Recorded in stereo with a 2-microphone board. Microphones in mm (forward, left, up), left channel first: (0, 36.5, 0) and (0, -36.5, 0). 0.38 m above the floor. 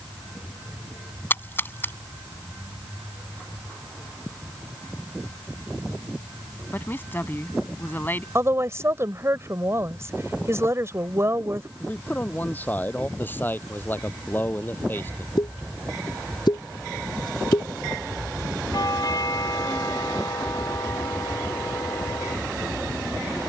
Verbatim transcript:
But Miss W was a lady. Although I seldom heard from Wallace, his letters were well worth... If we put on one side, all the sight was like a blow in the face to him.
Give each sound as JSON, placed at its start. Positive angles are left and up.
{"t": 1.3, "sound": "a splash", "side_deg": 25}
{"t": 6.7, "sound": "a woman speaking", "side_deg": 25}
{"t": 8.3, "sound": "a woman speaking", "side_deg": -35}
{"t": 11.8, "sound": "a man speaking", "side_deg": 20}
{"t": 13.2, "sound": "a man speaking", "side_deg": 25}
{"t": 15.4, "sound": "a pop", "side_deg": 65}
{"t": 18.7, "sound": "a doorbell", "side_deg": 50}